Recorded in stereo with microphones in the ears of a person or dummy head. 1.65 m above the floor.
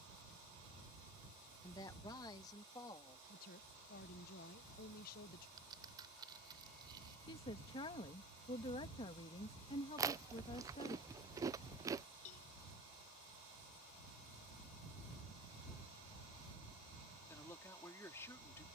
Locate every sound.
1.6 s a woman speaking: 20° left (ahead or behind)
3.3 s a woman speaking: 55° left (ahead or behind)
5.6 s a crack: 25° right (ahead or behind)
7.3 s a woman speaking: 30° left (ahead or behind)
10.0 s chewing: 20° right (ahead or behind)
12.2 s a cowbell: 40° left (ahead or behind)
17.3 s a man speaking: 15° left (ahead or behind)